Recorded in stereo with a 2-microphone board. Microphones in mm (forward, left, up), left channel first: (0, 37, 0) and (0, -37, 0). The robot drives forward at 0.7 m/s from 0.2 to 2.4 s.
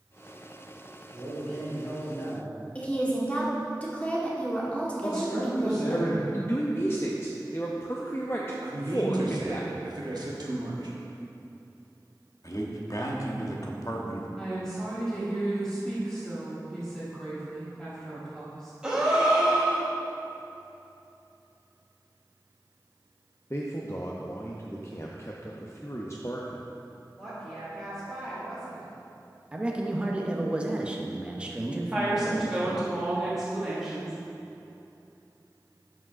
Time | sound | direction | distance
1.1 | a man speaking | 20° left (ahead or behind) | 2.5 m
2.8 | a woman speaking | 20° left (ahead or behind) | 1.4 m
5.0 | a man speaking | 55° left (ahead or behind) | 1.1 m
6.3 | a man speaking | 35° left (ahead or behind) | 0.6 m
8.6 | a man speaking | 65° right (ahead or behind) | 1.4 m
12.4 | a man speaking | 50° left (ahead or behind) | 1.0 m
14.4 | a woman speaking | 15° left (ahead or behind) | 1.3 m
18.8 | a gasp | 10° right (ahead or behind) | 1.4 m
23.5 | a man speaking | 40° left (ahead or behind) | 0.5 m
27.2 | a woman speaking | 10° left (ahead or behind) | 1.7 m
29.5 | a man speaking | 15° right (ahead or behind) | 0.7 m
31.9 | a woman speaking | 5° right (ahead or behind) | 1.3 m